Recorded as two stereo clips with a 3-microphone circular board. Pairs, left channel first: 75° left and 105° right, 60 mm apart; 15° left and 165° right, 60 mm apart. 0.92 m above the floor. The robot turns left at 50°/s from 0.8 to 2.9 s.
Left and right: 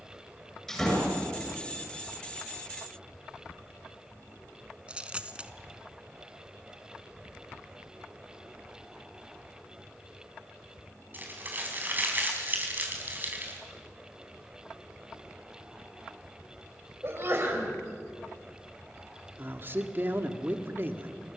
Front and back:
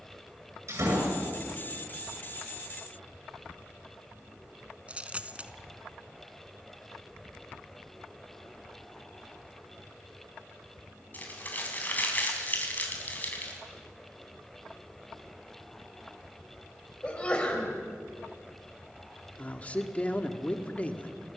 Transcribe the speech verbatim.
I'll sit down and wait for daylight.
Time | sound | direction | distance
0.7 | a door slam | 160° left | 8.5 m
4.9 | a dropped coin | 140° right | 0.9 m
11.1 | crumpling | 45° right | 4 m
17.0 | a sneeze | 55° right | 4.5 m
19.4 | a man speaking | 50° right | 1.6 m